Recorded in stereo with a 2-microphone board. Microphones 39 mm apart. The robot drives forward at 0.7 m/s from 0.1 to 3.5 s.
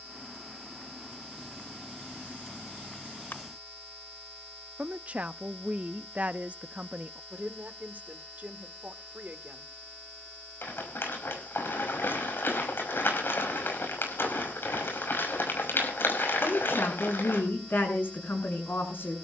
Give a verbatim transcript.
From the chapel we, that is, the company. But in that instant, Jim had fought free again. From the chapel we, that is, the company officer,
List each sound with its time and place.
3.3 s crushing: 60° left (ahead or behind), 1.3 m; by 3.4 s 65° left (ahead or behind), 1.2 m
4.8 s a woman speaking: 40° right (ahead or behind), 0.6 m
7.3 s a woman speaking: 45° right (ahead or behind), 1.8 m
10.6 s a rattle: 70° left (ahead or behind), 5.5 m
16.4 s a woman speaking: 60° left (ahead or behind), 7.5 m